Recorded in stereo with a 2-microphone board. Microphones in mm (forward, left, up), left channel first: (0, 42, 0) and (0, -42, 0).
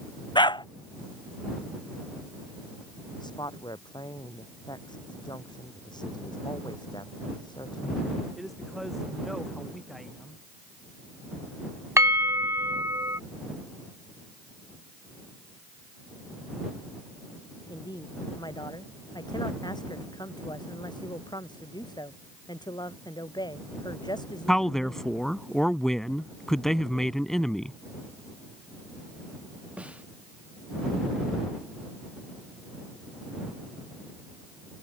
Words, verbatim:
The spot where plane effects its junction with the city is always damp and uncertain. It is because you know how weak I am. Indeed, my daughter, I cannot ask her to come to us unless you will promise to do so, and to love and obey her just as you... How, therefore, or when, could they have made an enemy?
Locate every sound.
0.3 s a dog barking: 65° left (ahead or behind)
3.2 s a woman speaking: 60° left (ahead or behind)
8.4 s a man speaking: centre (ahead or behind)
12.0 s a bell: 35° right (ahead or behind)
17.7 s a woman speaking: 55° left (ahead or behind)
24.5 s a man speaking: 5° left (ahead or behind)
29.8 s a snare drum: 15° right (ahead or behind)